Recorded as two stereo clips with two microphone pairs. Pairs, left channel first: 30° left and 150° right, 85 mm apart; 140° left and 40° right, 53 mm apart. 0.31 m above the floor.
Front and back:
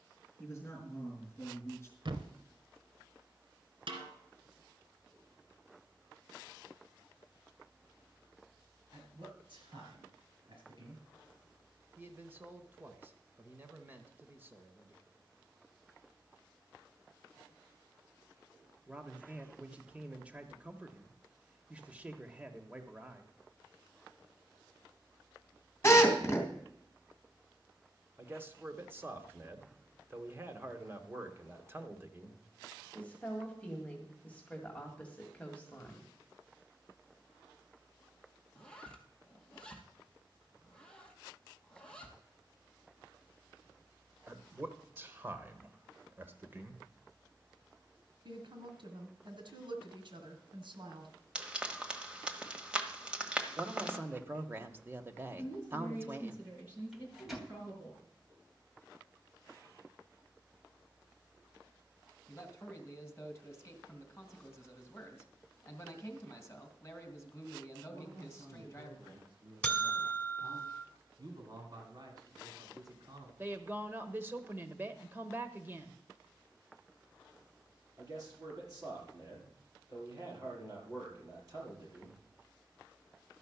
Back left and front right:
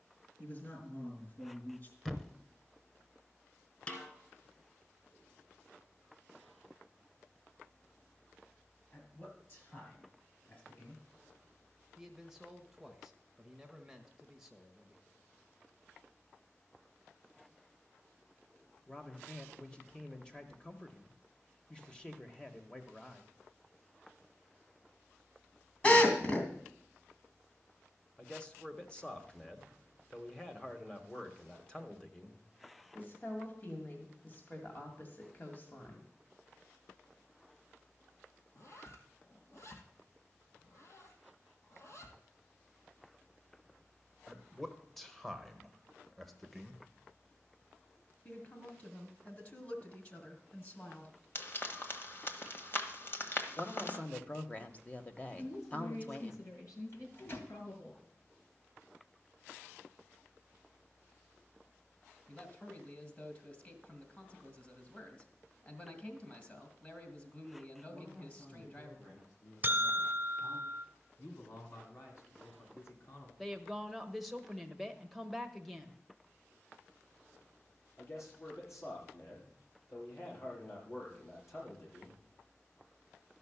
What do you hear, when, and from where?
0.4 s a man speaking: 90° left, 4.5 m
2.0 s a thud: 140° right, 0.8 m
3.9 s a snare drum: 160° right, 2.5 m
8.9 s a man speaking: 175° right, 6 m
12.0 s a man speaking: 120° right, 1.4 m
18.9 s a man speaking: 165° left, 1.0 m
25.8 s a drill: 80° left, 2.5 m
28.2 s a man speaking: 175° right, 1.3 m
33.0 s a woman speaking: 100° left, 2 m
38.5 s a zipper: 105° left, 1.8 m
44.3 s a man speaking: 140° right, 1.2 m
48.2 s a woman speaking: 170° right, 2.5 m
51.4 s frying: 130° left, 1.3 m
53.6 s a woman speaking: 170° left, 1.0 m
55.4 s a woman speaking: 140° left, 5 m
56.9 s a microwave: 120° left, 1.6 m
62.3 s a man speaking: 85° left, 2.5 m
67.9 s a woman speaking: straight behind, 8.5 m
69.6 s a buzzer: 40° right, 1.4 m
71.2 s a man speaking: 165° left, 2.5 m
73.4 s a woman speaking: 135° right, 1.1 m
78.0 s a man speaking: 160° left, 7 m